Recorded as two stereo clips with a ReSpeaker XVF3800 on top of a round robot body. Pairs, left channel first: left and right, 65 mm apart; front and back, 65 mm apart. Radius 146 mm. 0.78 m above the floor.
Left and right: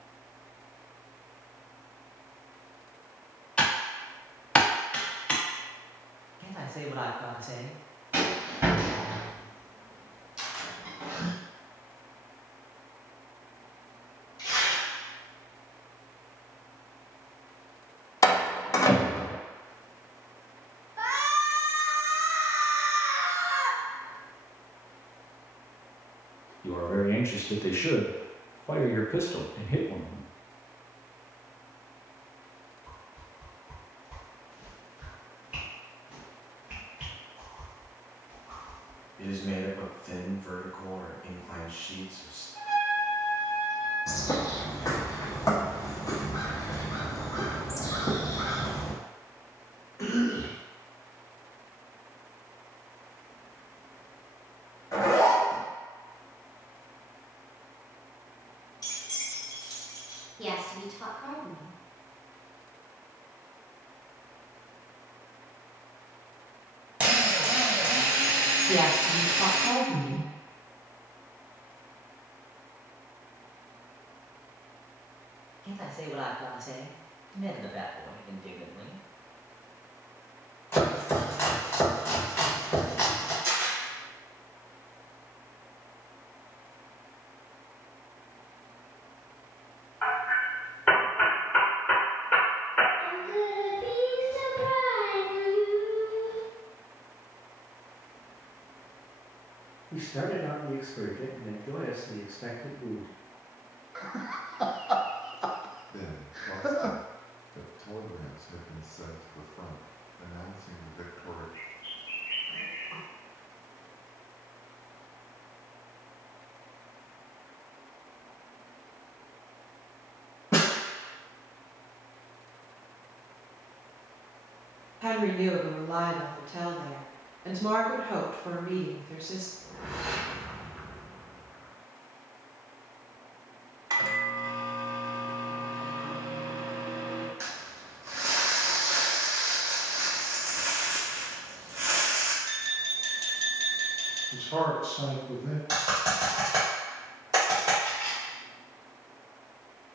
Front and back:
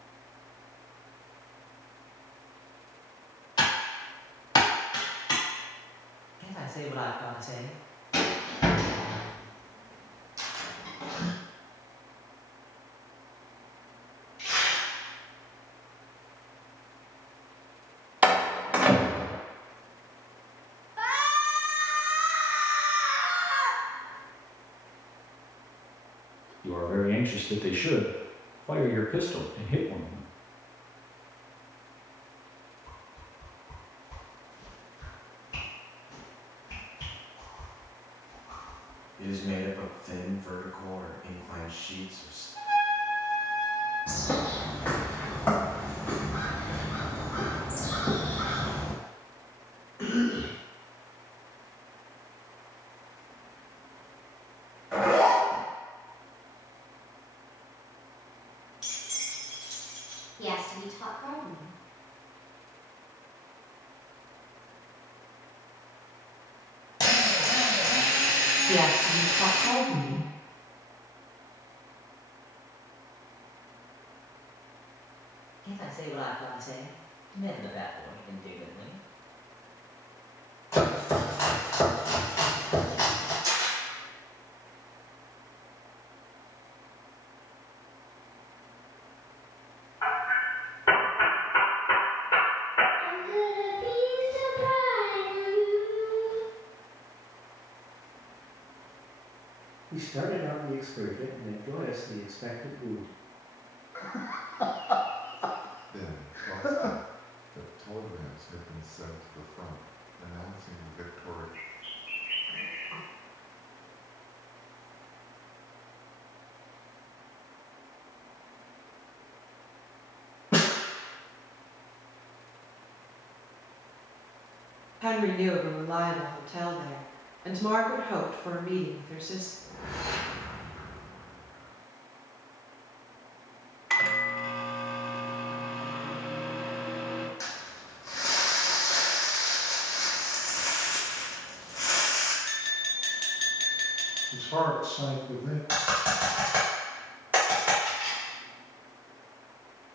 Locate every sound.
3.6 s typing on a keyboard: 20° left, 0.6 m
6.4 s a man speaking: 40° right, 1.0 m
8.1 s a rattle: 30° right, 1.2 m
10.4 s a camera shutter: 165° right, 1.0 m
14.4 s tearing paper: 90° left, 1.2 m
18.2 s a door slam: 115° left, 0.5 m
21.0 s a shout: 120° right, 0.8 m
26.6 s a man speaking: 55° left, 0.8 m
32.9 s a whoosh: 15° right, 0.7 m
39.2 s a man speaking: 25° left, 1.8 m
42.5 s a trumpet: 10° left, 1.7 m
44.1 s a bird: 65° left, 1.0 m
50.0 s a cough: 50° left, 1.3 m
54.9 s a zipper: 85° left, 1.6 m
58.8 s keys jangling: 95° left, 1.1 m
60.4 s a woman speaking: 5° right, 1.3 m
67.0 s a drill: 20° right, 0.7 m
68.7 s a woman speaking: 95° left, 1.5 m
75.6 s a man speaking: 5° right, 1.4 m
80.7 s chopping: 40° left, 1.4 m
83.4 s a camera shutter: 165° right, 0.8 m
90.0 s hammering: 20° left, 1.5 m
93.0 s singing: 150° left, 0.8 m
99.9 s a man speaking: 155° left, 0.7 m
104.0 s laughter: 10° right, 0.7 m
105.9 s a man speaking: 90° left, 1.0 m
111.5 s a bird: 100° left, 1.1 m
120.5 s a snare drum: 55° left, 1.5 m
125.0 s a woman speaking: 120° right, 0.9 m
129.6 s a whoosh: 10° right, 1.3 m
133.9 s a microwave: 90° right, 0.5 m
137.4 s crumpling: 40° right, 0.9 m
142.4 s tapping: 85° right, 0.7 m
144.3 s a man speaking: 10° left, 1.3 m
145.7 s typing on a keyboard: 125° right, 0.6 m
147.8 s a camera shutter: 30° left, 1.5 m